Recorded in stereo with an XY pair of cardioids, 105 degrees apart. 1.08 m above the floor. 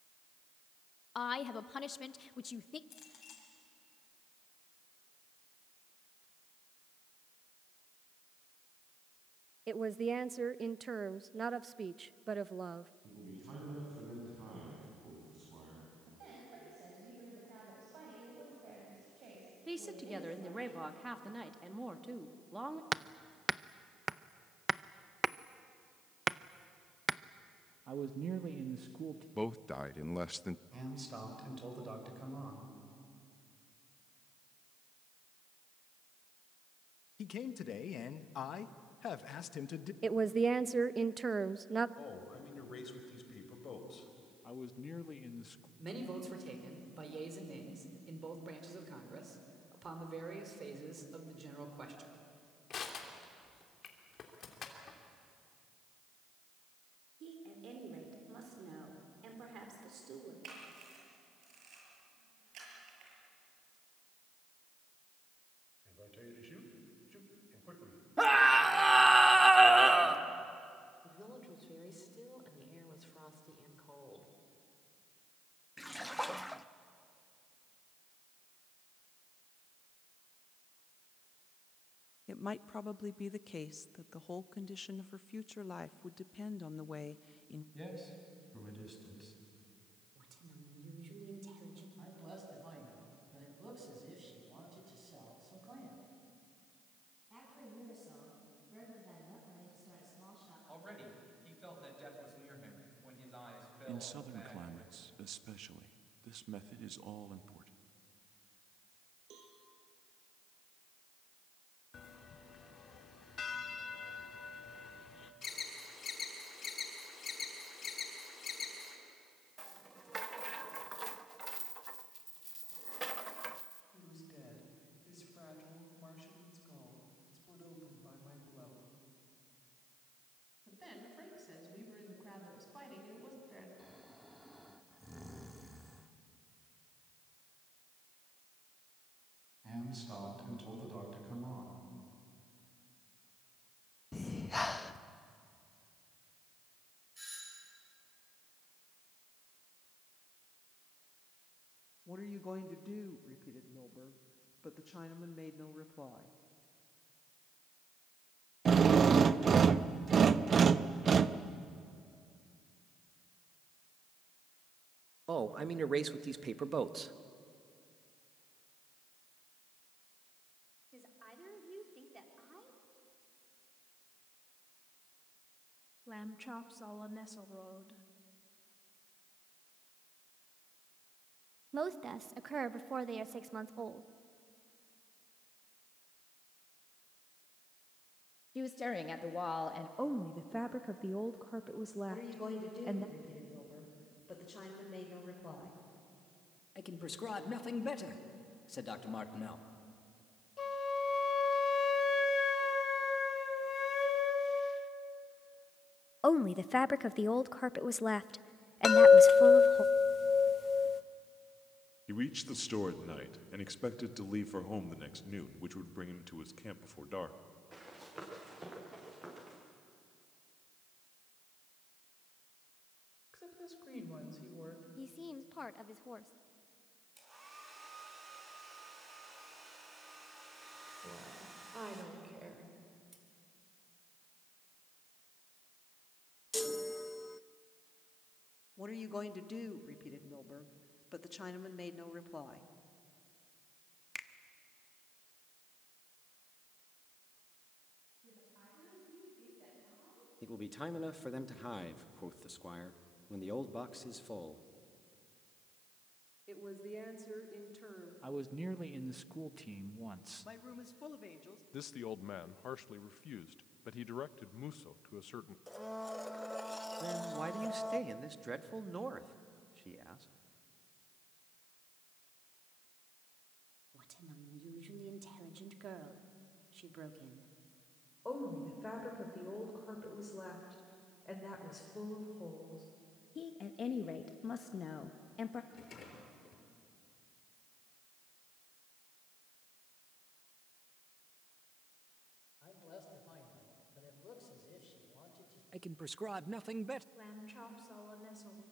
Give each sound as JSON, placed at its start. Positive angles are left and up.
{"t": 1.1, "sound": "a woman speaking", "azimuth_deg": 45, "distance_m": 0.7}
{"t": 2.9, "sound": "a clink", "azimuth_deg": 65, "distance_m": 5.0}
{"t": 9.7, "sound": "a woman speaking", "azimuth_deg": -35, "distance_m": 0.5}
{"t": 13.0, "sound": "a man speaking", "azimuth_deg": -60, "distance_m": 7.0}
{"t": 16.1, "sound": "a woman speaking", "azimuth_deg": -65, "distance_m": 6.0}
{"t": 19.7, "sound": "a woman speaking", "azimuth_deg": -10, "distance_m": 1.6}
{"t": 22.9, "sound": "hammering", "azimuth_deg": -20, "distance_m": 0.5}
{"t": 27.9, "sound": "a man speaking", "azimuth_deg": -50, "distance_m": 1.1}
{"t": 29.4, "sound": "a man speaking", "azimuth_deg": 10, "distance_m": 0.6}
{"t": 30.7, "sound": "a man speaking", "azimuth_deg": -30, "distance_m": 5.5}
{"t": 37.2, "sound": "a man speaking", "azimuth_deg": 65, "distance_m": 1.1}
{"t": 40.0, "sound": "a woman speaking", "azimuth_deg": -25, "distance_m": 0.8}
{"t": 42.0, "sound": "a man speaking", "azimuth_deg": 50, "distance_m": 4.5}
{"t": 44.4, "sound": "a man speaking", "azimuth_deg": 35, "distance_m": 1.3}
{"t": 45.8, "sound": "a man speaking", "azimuth_deg": -35, "distance_m": 4.5}
{"t": 52.7, "sound": "crushing", "azimuth_deg": 55, "distance_m": 3.0}
{"t": 57.2, "sound": "a woman speaking", "azimuth_deg": -65, "distance_m": 3.5}
{"t": 60.4, "sound": "a camera shutter", "azimuth_deg": -70, "distance_m": 8.5}
{"t": 65.8, "sound": "a man speaking", "azimuth_deg": 0, "distance_m": 6.5}
{"t": 68.2, "sound": "a scream", "azimuth_deg": -10, "distance_m": 2.5}
{"t": 71.0, "sound": "a woman speaking", "azimuth_deg": 10, "distance_m": 4.0}
{"t": 75.8, "sound": "a splash", "azimuth_deg": 5, "distance_m": 0.8}
{"t": 82.3, "sound": "a woman speaking", "azimuth_deg": 35, "distance_m": 0.7}
{"t": 87.7, "sound": "a man speaking", "azimuth_deg": 0, "distance_m": 6.0}
{"t": 90.2, "sound": "a woman speaking", "azimuth_deg": -60, "distance_m": 4.5}
{"t": 92.0, "sound": "a man speaking", "azimuth_deg": -35, "distance_m": 8.0}
{"t": 97.3, "sound": "a woman speaking", "azimuth_deg": -5, "distance_m": 10.0}
{"t": 100.7, "sound": "a man speaking", "azimuth_deg": -10, "distance_m": 8.0}
{"t": 103.9, "sound": "a man speaking", "azimuth_deg": -70, "distance_m": 1.1}
{"t": 109.3, "sound": "a cowbell", "azimuth_deg": -70, "distance_m": 4.0}
{"t": 111.9, "sound": "a bell", "azimuth_deg": 50, "distance_m": 1.8}
{"t": 115.4, "sound": "an alarm", "azimuth_deg": 50, "distance_m": 5.5}
{"t": 119.6, "sound": "a rattle", "azimuth_deg": -20, "distance_m": 0.8}
{"t": 123.9, "sound": "a woman speaking", "azimuth_deg": 30, "distance_m": 6.0}
{"t": 130.7, "sound": "a woman speaking", "azimuth_deg": -10, "distance_m": 6.5}
{"t": 133.8, "sound": "snoring", "azimuth_deg": 0, "distance_m": 1.5}
{"t": 139.6, "sound": "a man speaking", "azimuth_deg": -30, "distance_m": 8.5}
{"t": 144.1, "sound": "breathing", "azimuth_deg": 20, "distance_m": 0.9}
{"t": 147.2, "sound": "a doorbell", "azimuth_deg": -5, "distance_m": 7.5}
{"t": 152.1, "sound": "a woman speaking", "azimuth_deg": 25, "distance_m": 1.2}
{"t": 158.7, "sound": "a drill", "azimuth_deg": -40, "distance_m": 0.8}
{"t": 165.3, "sound": "a man speaking", "azimuth_deg": -40, "distance_m": 1.2}
{"t": 170.9, "sound": "a woman speaking", "azimuth_deg": -15, "distance_m": 3.5}
{"t": 176.1, "sound": "a woman speaking", "azimuth_deg": 5, "distance_m": 1.5}
{"t": 181.7, "sound": "a woman speaking", "azimuth_deg": -35, "distance_m": 1.0}
{"t": 188.6, "sound": "a woman speaking", "azimuth_deg": 30, "distance_m": 1.1}
{"t": 190.0, "sound": "a woman speaking", "azimuth_deg": 0, "distance_m": 0.9}
{"t": 192.1, "sound": "a woman speaking", "azimuth_deg": 30, "distance_m": 4.5}
{"t": 196.8, "sound": "a man speaking", "azimuth_deg": 40, "distance_m": 2.5}
{"t": 200.6, "sound": "a flute", "azimuth_deg": 45, "distance_m": 1.6}
{"t": 206.2, "sound": "a woman speaking", "azimuth_deg": 25, "distance_m": 0.6}
{"t": 208.8, "sound": "a chime", "azimuth_deg": 45, "distance_m": 1.2}
{"t": 212.1, "sound": "a man speaking", "azimuth_deg": 20, "distance_m": 1.4}
{"t": 217.7, "sound": "running footsteps", "azimuth_deg": -15, "distance_m": 8.5}
{"t": 223.3, "sound": "a woman speaking", "azimuth_deg": 10, "distance_m": 4.5}
{"t": 225.0, "sound": "a woman speaking", "azimuth_deg": 30, "distance_m": 1.1}
{"t": 227.2, "sound": "a hair dryer", "azimuth_deg": -20, "distance_m": 6.0}
{"t": 231.0, "sound": "a woman speaking", "azimuth_deg": -20, "distance_m": 4.0}
{"t": 233.1, "sound": "cutlery clinking", "azimuth_deg": -20, "distance_m": 3.0}
{"t": 236.5, "sound": "a chime", "azimuth_deg": 10, "distance_m": 0.6}
{"t": 238.8, "sound": "a woman speaking", "azimuth_deg": 30, "distance_m": 1.6}
{"t": 244.2, "sound": "a finger snap", "azimuth_deg": 15, "distance_m": 1.1}
{"t": 248.2, "sound": "a woman speaking", "azimuth_deg": -60, "distance_m": 9.0}
{"t": 250.4, "sound": "a man speaking", "azimuth_deg": 10, "distance_m": 1.5}
{"t": 256.5, "sound": "a woman speaking", "azimuth_deg": -5, "distance_m": 3.5}
{"t": 258.2, "sound": "a man speaking", "azimuth_deg": -10, "distance_m": 1.2}
{"t": 260.4, "sound": "a man speaking", "azimuth_deg": 45, "distance_m": 2.0}
{"t": 261.7, "sound": "a man speaking", "azimuth_deg": 65, "distance_m": 0.7}
{"t": 265.7, "sound": "a blender", "azimuth_deg": 10, "distance_m": 1.0}
{"t": 267.0, "sound": "a man speaking", "azimuth_deg": -20, "distance_m": 1.3}
{"t": 273.9, "sound": "a woman speaking", "azimuth_deg": -60, "distance_m": 1.8}
{"t": 278.2, "sound": "a woman speaking", "azimuth_deg": 15, "distance_m": 3.0}
{"t": 283.4, "sound": "a woman speaking", "azimuth_deg": 50, "distance_m": 1.2}
{"t": 285.7, "sound": "a rattle", "azimuth_deg": 55, "distance_m": 6.0}
{"t": 292.6, "sound": "a man speaking", "azimuth_deg": 55, "distance_m": 5.0}
{"t": 295.7, "sound": "a man speaking", "azimuth_deg": -15, "distance_m": 0.6}
{"t": 297.1, "sound": "a woman speaking", "azimuth_deg": 10, "distance_m": 4.5}